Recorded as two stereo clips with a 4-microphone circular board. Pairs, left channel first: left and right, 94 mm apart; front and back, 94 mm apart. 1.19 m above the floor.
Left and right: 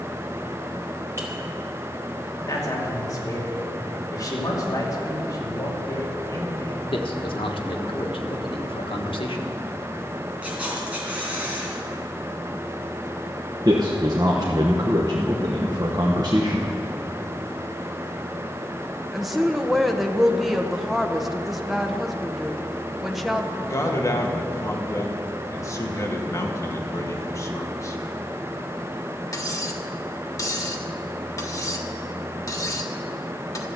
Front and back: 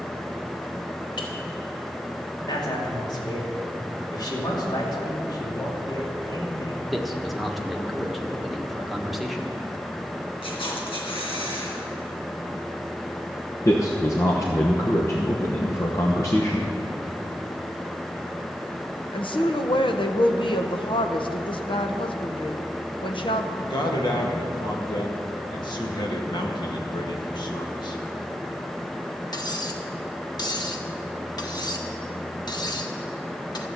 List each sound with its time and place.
1.2 s a clink: 30° right, 2.5 m
2.5 s a man speaking: 40° left, 2.5 m
6.9 s a man speaking: 90° left, 1.4 m
10.4 s a camera shutter: 15° right, 3.5 m
13.7 s a man speaking: 50° right, 1.1 m
19.1 s a woman speaking: straight ahead, 1.0 m
23.6 s a man speaking: 35° left, 1.7 m
29.3 s cutlery clinking: 40° left, 1.0 m